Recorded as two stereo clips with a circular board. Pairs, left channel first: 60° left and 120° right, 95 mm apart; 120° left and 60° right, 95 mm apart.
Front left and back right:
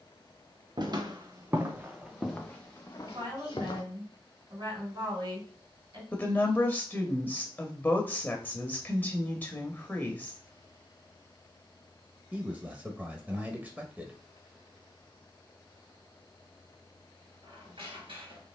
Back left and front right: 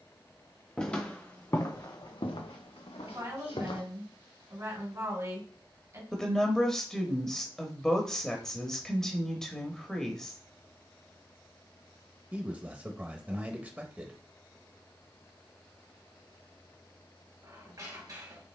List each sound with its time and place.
0.8 s footsteps: 160° right, 1.6 m; by 3.8 s 100° left, 1.8 m
3.0 s a woman speaking: 110° right, 3 m
6.1 s a woman speaking: 45° left, 0.9 m
12.3 s a man speaking: 90° right, 0.9 m
17.4 s a squeak: 110° right, 2.5 m